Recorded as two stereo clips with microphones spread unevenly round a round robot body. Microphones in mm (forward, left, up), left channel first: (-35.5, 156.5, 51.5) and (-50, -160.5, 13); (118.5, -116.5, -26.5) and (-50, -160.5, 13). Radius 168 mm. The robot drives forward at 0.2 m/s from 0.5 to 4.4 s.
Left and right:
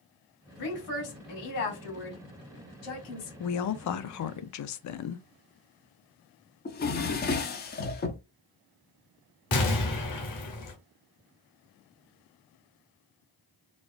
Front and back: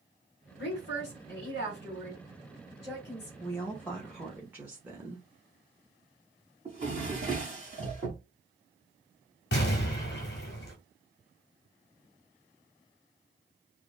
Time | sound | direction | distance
0.6 | a woman speaking | 50° left | 3 m
3.4 | a woman speaking | 70° left | 0.5 m
6.7 | a drawer | 145° left | 0.6 m
9.5 | an explosion | 60° left | 1.0 m